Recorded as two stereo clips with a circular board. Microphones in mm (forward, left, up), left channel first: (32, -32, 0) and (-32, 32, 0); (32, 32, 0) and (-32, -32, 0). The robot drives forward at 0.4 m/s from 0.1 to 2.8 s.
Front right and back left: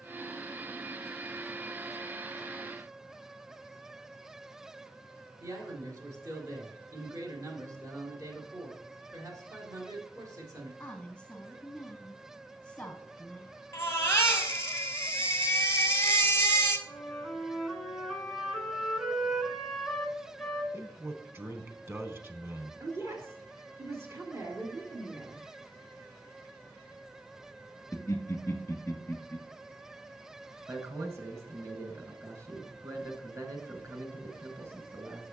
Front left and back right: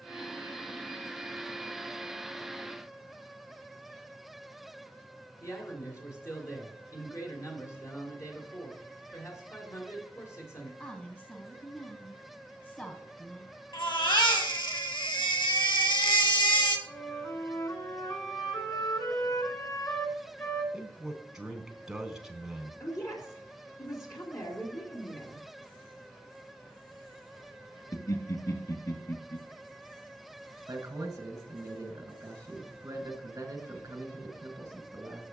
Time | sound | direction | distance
5.4 | a man speaking | 90° left | 3 m
10.8 | a woman speaking | 5° left | 1.0 m
13.7 | a baby crying | 15° left | 1.3 m
16.9 | a flute | 50° left | 1.4 m
20.7 | a man speaking | 150° left | 1.2 m
22.8 | a woman speaking | 80° left | 2.5 m
27.9 | laughter | 15° left | 2 m
30.7 | a man speaking | straight behind | 1.7 m